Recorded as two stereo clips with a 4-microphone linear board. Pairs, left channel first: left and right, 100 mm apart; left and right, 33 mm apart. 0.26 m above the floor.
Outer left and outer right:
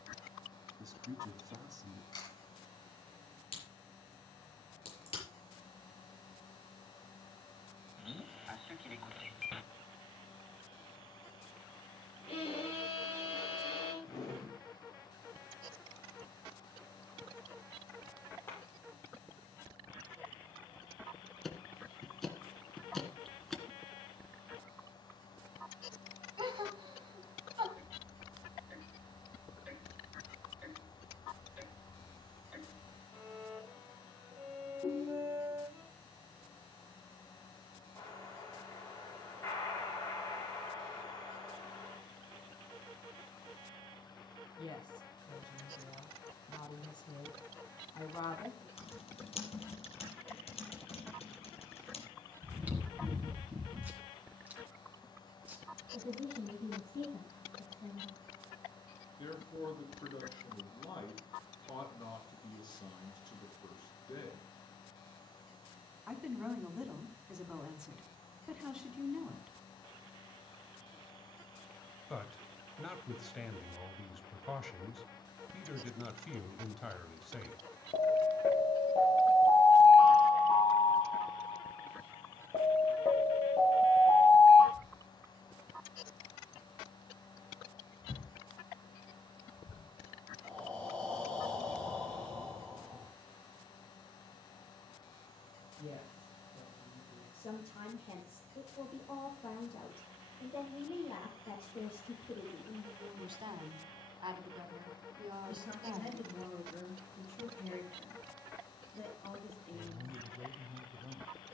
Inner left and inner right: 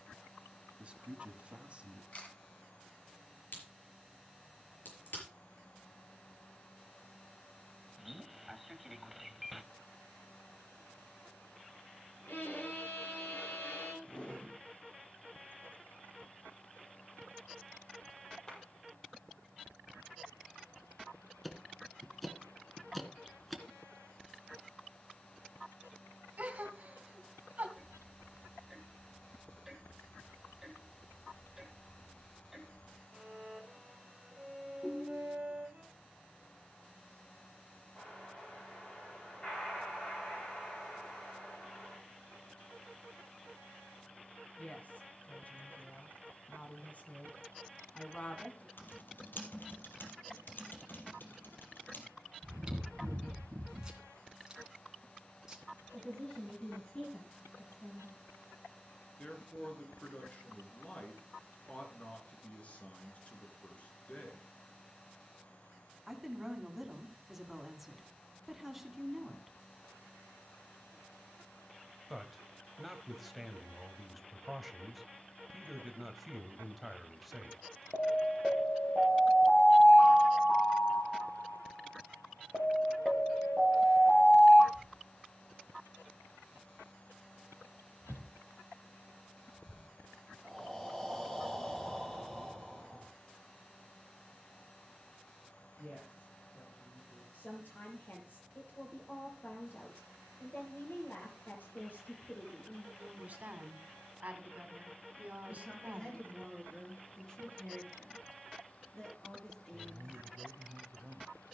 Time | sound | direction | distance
0.8 | a man speaking | 40° right (ahead or behind) | 1.5 m
2.1 | a camera shutter | 45° left (ahead or behind) | 2.5 m
3.5 | a crack | 75° left (ahead or behind) | 6 m
8.0 | a man speaking | 5° right (ahead or behind) | 1.1 m
12.3 | a violin | 75° left (ahead or behind) | 3.5 m
14.0 | a drawer | 35° left (ahead or behind) | 4 m
18.5 | a clap | 25° left (ahead or behind) | 6 m
21.4 | ticking | 5° left (ahead or behind) | 1.3 m
26.4 | a gasp | 55° right (ahead or behind) | 2 m
27.8 | ticking | 10° right (ahead or behind) | 2.5 m
33.1 | a violin | 15° right (ahead or behind) | 4 m
34.8 | a ringtone | 40° left (ahead or behind) | 4 m
38.0 | an explosion | 35° left (ahead or behind) | 7.5 m
44.6 | a woman speaking | 50° left (ahead or behind) | 2.5 m
48.8 | typing on a keyboard | 85° left | 2 m
52.4 | chewing | 15° right (ahead or behind) | 3 m
55.9 | a woman speaking | 35° left (ahead or behind) | 2.5 m
59.2 | a man speaking | 45° left (ahead or behind) | 4 m
66.1 | a woman speaking | 10° right (ahead or behind) | 2 m
72.1 | a man speaking | centre (ahead or behind) | 1.2 m
77.9 | an alarm | 70° left (ahead or behind) | 4 m
84.7 | a thud | 75° left (ahead or behind) | 3 m
90.4 | breathing | 10° left (ahead or behind) | 3 m
95.8 | a woman speaking | 50° left (ahead or behind) | 6.5 m
97.3 | a woman speaking | 70° left (ahead or behind) | 5.5 m
103.0 | a woman speaking | 50° right (ahead or behind) | 2.0 m
105.5 | a woman speaking | 30° left (ahead or behind) | 5.5 m
109.7 | a man speaking | 20° right (ahead or behind) | 1.0 m